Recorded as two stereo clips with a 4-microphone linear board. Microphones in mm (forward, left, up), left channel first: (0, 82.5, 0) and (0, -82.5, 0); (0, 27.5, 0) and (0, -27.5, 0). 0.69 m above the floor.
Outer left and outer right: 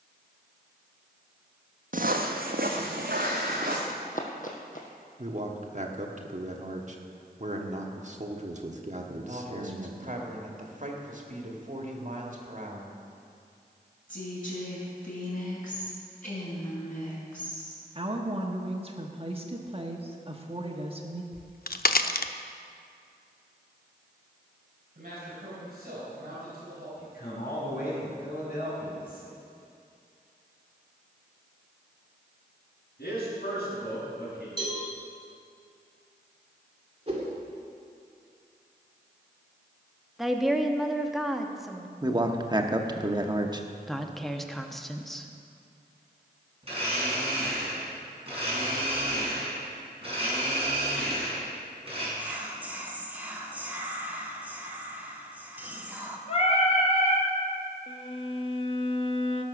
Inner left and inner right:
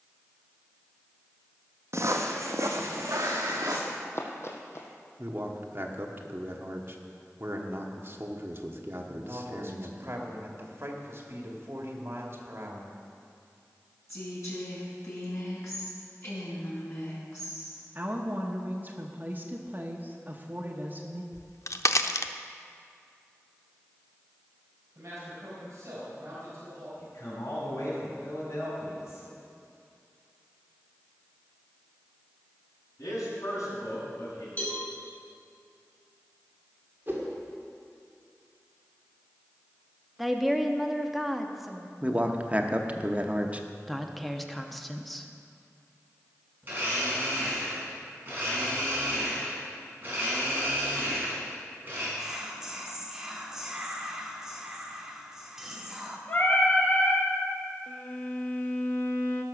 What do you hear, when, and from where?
1.9 s footsteps: 55° right (ahead or behind), 1.2 m
3.9 s running footsteps: 55° left (ahead or behind), 1.8 m
5.2 s a man speaking: 45° right (ahead or behind), 1.3 m
9.1 s a man speaking: 50° right (ahead or behind), 1.7 m
14.1 s a woman speaking: 55° left (ahead or behind), 4.5 m
17.9 s a woman speaking: 35° right (ahead or behind), 1.0 m
21.3 s a crack: 65° left (ahead or behind), 0.5 m
24.9 s a man speaking: 55° right (ahead or behind), 5 m
27.0 s a man speaking: 65° left (ahead or behind), 5 m
33.0 s a man speaking: 80° left, 5.5 m
34.6 s a cowbell: 35° left (ahead or behind), 4 m
37.1 s a whoosh: 40° right (ahead or behind), 2.5 m
40.2 s a woman speaking: centre (ahead or behind), 0.9 m
42.0 s a man speaking: 25° right (ahead or behind), 0.9 m
43.9 s a woman speaking: centre (ahead or behind), 0.8 m
46.6 s a blender: 35° right (ahead or behind), 5 m
52.2 s whispering: 10° right (ahead or behind), 1.8 m
56.3 s singing: 40° left (ahead or behind), 2.5 m
57.9 s a violin: 30° left (ahead or behind), 0.9 m